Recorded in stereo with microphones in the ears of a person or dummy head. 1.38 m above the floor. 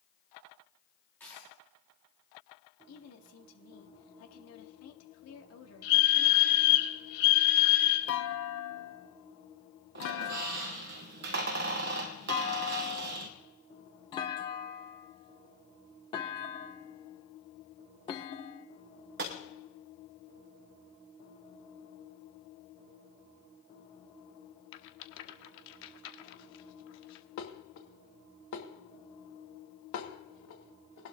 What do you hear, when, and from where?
1.2 s a dropped coin: 10° left (ahead or behind), 4 m
2.9 s a woman speaking: 90° left, 1.9 m
5.8 s a scream: 60° left (ahead or behind), 4.5 m
8.1 s a clunk: 65° left (ahead or behind), 1.1 m
9.9 s a squeak: 55° right (ahead or behind), 1.1 m
12.3 s a clunk: 25° left (ahead or behind), 1.4 m
19.2 s a gunshot: 50° right (ahead or behind), 1.2 m
24.7 s a rattle: 70° left (ahead or behind), 1.5 m
27.4 s dishes clattering: 75° left (ahead or behind), 2 m